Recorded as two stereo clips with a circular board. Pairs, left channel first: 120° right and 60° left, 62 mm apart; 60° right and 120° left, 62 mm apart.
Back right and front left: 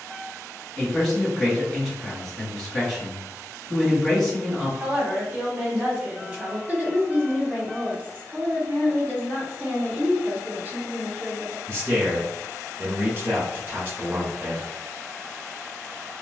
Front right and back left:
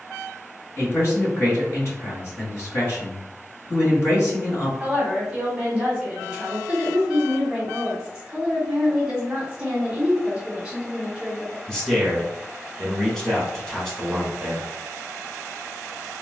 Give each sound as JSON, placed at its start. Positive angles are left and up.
{"t": 0.8, "sound": "a man speaking", "azimuth_deg": -35, "distance_m": 1.7}
{"t": 4.8, "sound": "a woman speaking", "azimuth_deg": 85, "distance_m": 1.3}
{"t": 6.7, "sound": "a woman speaking", "azimuth_deg": 60, "distance_m": 1.5}
{"t": 11.7, "sound": "a man speaking", "azimuth_deg": 20, "distance_m": 1.3}